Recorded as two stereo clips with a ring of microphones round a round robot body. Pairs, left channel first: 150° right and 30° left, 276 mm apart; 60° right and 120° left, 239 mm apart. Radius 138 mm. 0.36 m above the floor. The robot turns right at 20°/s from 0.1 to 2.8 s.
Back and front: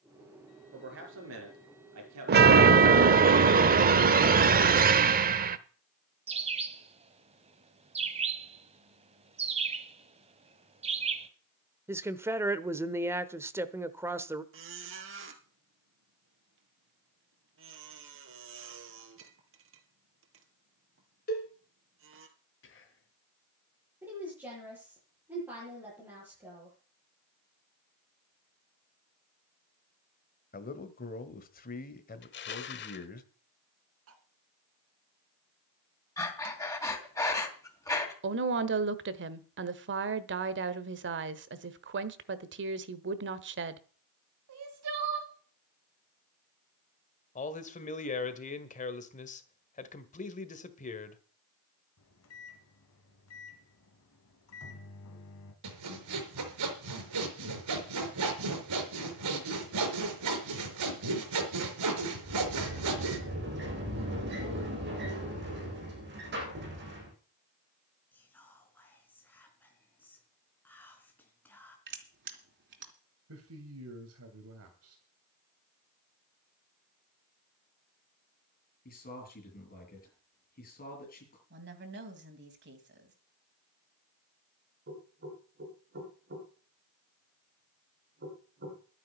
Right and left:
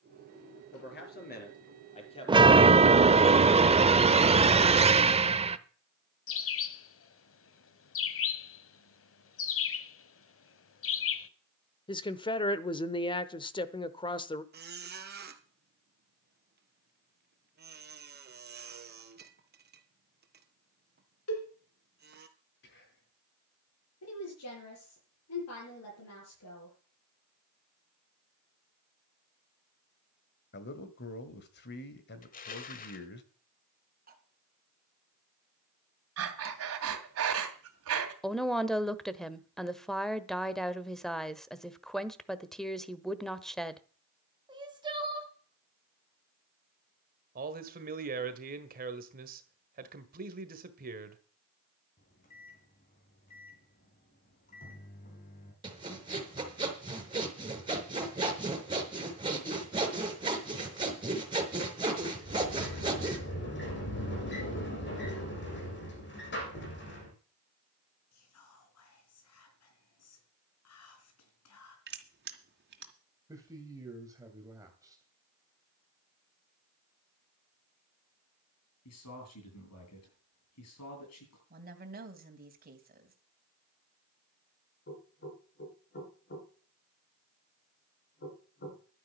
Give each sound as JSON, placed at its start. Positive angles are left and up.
{"t": 0.7, "sound": "a man speaking", "azimuth_deg": -25, "distance_m": 5.5}
{"t": 2.3, "sound": "a chime", "azimuth_deg": 60, "distance_m": 0.9}
{"t": 6.3, "sound": "a bird", "azimuth_deg": -35, "distance_m": 1.2}
{"t": 11.9, "sound": "a woman speaking", "azimuth_deg": -35, "distance_m": 0.8}
{"t": 14.5, "sound": "a squeak", "azimuth_deg": 75, "distance_m": 2.0}
{"t": 21.3, "sound": "a cowbell", "azimuth_deg": -95, "distance_m": 2.5}
{"t": 22.6, "sound": "whispering", "azimuth_deg": -110, "distance_m": 3.5}
{"t": 24.0, "sound": "a woman speaking", "azimuth_deg": -50, "distance_m": 8.5}
{"t": 30.5, "sound": "a man speaking", "azimuth_deg": -100, "distance_m": 1.6}
{"t": 32.2, "sound": "crushing", "azimuth_deg": -110, "distance_m": 1.0}
{"t": 34.1, "sound": "cutlery clinking", "azimuth_deg": 70, "distance_m": 2.5}
{"t": 36.2, "sound": "breathing", "azimuth_deg": 135, "distance_m": 2.5}
{"t": 38.2, "sound": "a woman speaking", "azimuth_deg": 25, "distance_m": 1.2}
{"t": 44.5, "sound": "crying", "azimuth_deg": 50, "distance_m": 3.0}
{"t": 47.4, "sound": "a man speaking", "azimuth_deg": 160, "distance_m": 1.6}
{"t": 52.0, "sound": "a microwave", "azimuth_deg": -120, "distance_m": 2.5}
{"t": 55.6, "sound": "sawing", "azimuth_deg": 50, "distance_m": 5.0}
{"t": 62.2, "sound": "a sliding door", "azimuth_deg": -20, "distance_m": 7.5}
{"t": 68.1, "sound": "whispering", "azimuth_deg": -65, "distance_m": 4.0}
{"t": 71.9, "sound": "crushing", "azimuth_deg": 80, "distance_m": 3.0}
{"t": 73.3, "sound": "a man speaking", "azimuth_deg": 45, "distance_m": 2.5}
{"t": 78.8, "sound": "a man speaking", "azimuth_deg": -90, "distance_m": 9.0}
{"t": 81.5, "sound": "a woman speaking", "azimuth_deg": 75, "distance_m": 2.5}
{"t": 84.9, "sound": "knocking", "azimuth_deg": -20, "distance_m": 5.5}